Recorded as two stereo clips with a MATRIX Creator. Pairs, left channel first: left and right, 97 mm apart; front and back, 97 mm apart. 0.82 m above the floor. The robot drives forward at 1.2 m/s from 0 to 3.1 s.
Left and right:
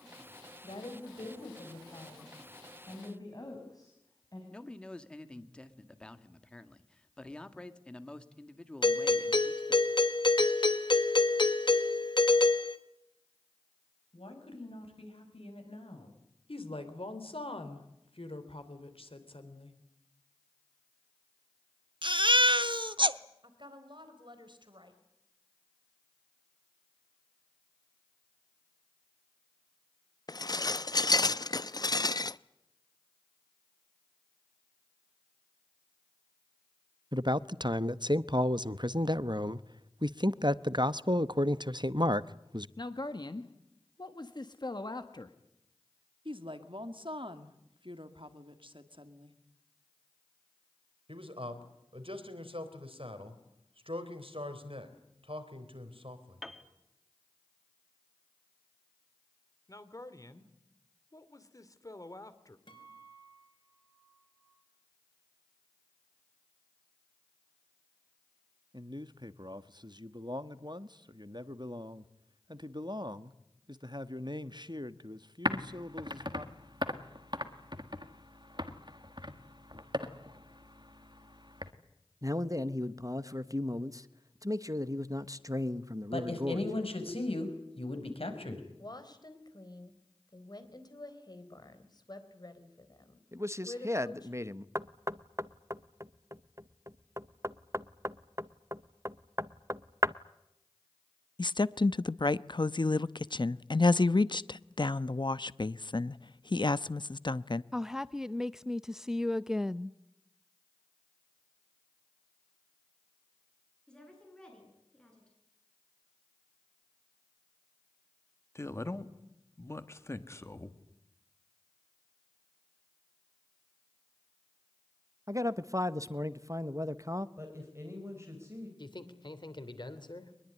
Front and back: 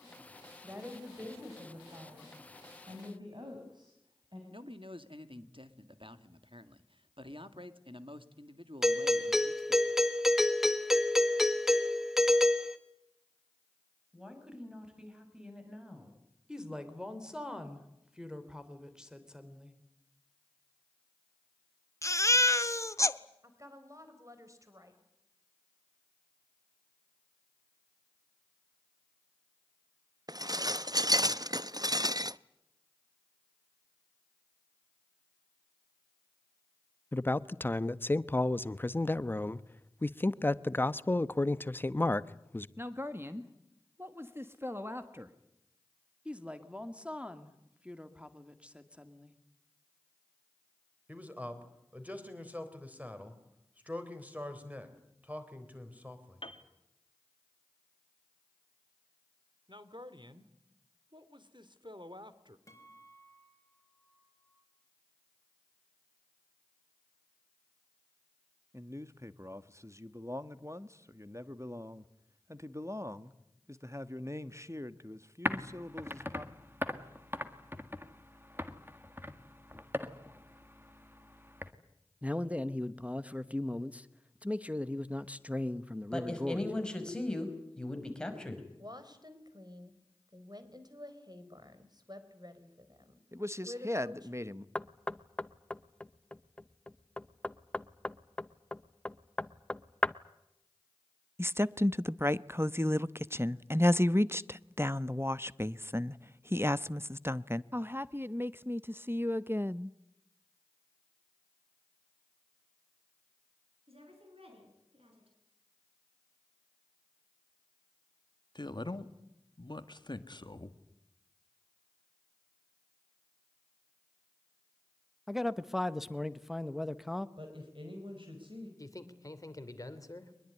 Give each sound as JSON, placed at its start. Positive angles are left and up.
{"t": 0.6, "sound": "a woman speaking", "azimuth_deg": 110, "distance_m": 4.0}
{"t": 4.5, "sound": "a man speaking", "azimuth_deg": 170, "distance_m": 1.8}
{"t": 8.8, "sound": "a doorbell", "azimuth_deg": 95, "distance_m": 1.6}
{"t": 14.1, "sound": "a woman speaking", "azimuth_deg": 100, "distance_m": 6.5}
{"t": 16.5, "sound": "a woman speaking", "azimuth_deg": 95, "distance_m": 3.5}
{"t": 22.0, "sound": "a baby crying", "azimuth_deg": -55, "distance_m": 0.9}
{"t": 23.4, "sound": "a woman speaking", "azimuth_deg": -125, "distance_m": 4.0}
{"t": 30.3, "sound": "dishes clattering", "azimuth_deg": 135, "distance_m": 0.5}
{"t": 37.1, "sound": "a man speaking", "azimuth_deg": -65, "distance_m": 0.8}
{"t": 42.8, "sound": "a man speaking", "azimuth_deg": 120, "distance_m": 1.4}
{"t": 46.2, "sound": "a woman speaking", "azimuth_deg": -105, "distance_m": 2.0}
{"t": 51.1, "sound": "a man speaking", "azimuth_deg": -105, "distance_m": 4.0}
{"t": 56.4, "sound": "a piano", "azimuth_deg": 0, "distance_m": 1.8}
{"t": 59.7, "sound": "a man speaking", "azimuth_deg": 145, "distance_m": 2.0}
{"t": 62.7, "sound": "a guitar", "azimuth_deg": 55, "distance_m": 4.5}
{"t": 68.7, "sound": "a man speaking", "azimuth_deg": -125, "distance_m": 1.2}
{"t": 75.5, "sound": "typing on a keyboard", "azimuth_deg": -115, "distance_m": 1.7}
{"t": 82.2, "sound": "a man speaking", "azimuth_deg": -110, "distance_m": 1.0}
{"t": 86.1, "sound": "a woman speaking", "azimuth_deg": 80, "distance_m": 5.0}
{"t": 88.8, "sound": "a woman speaking", "azimuth_deg": 135, "distance_m": 4.0}
{"t": 93.3, "sound": "a man speaking", "azimuth_deg": -135, "distance_m": 0.9}
{"t": 94.8, "sound": "knocking", "azimuth_deg": -70, "distance_m": 0.6}
{"t": 101.4, "sound": "a woman speaking", "azimuth_deg": 120, "distance_m": 0.7}
{"t": 107.7, "sound": "a woman speaking", "azimuth_deg": -165, "distance_m": 0.5}
{"t": 113.9, "sound": "a woman speaking", "azimuth_deg": 170, "distance_m": 9.0}
{"t": 118.5, "sound": "a man speaking", "azimuth_deg": 30, "distance_m": 1.6}
{"t": 125.3, "sound": "a man speaking", "azimuth_deg": -95, "distance_m": 0.9}
{"t": 127.4, "sound": "a woman speaking", "azimuth_deg": -150, "distance_m": 3.5}
{"t": 128.8, "sound": "a man speaking", "azimuth_deg": 55, "distance_m": 3.0}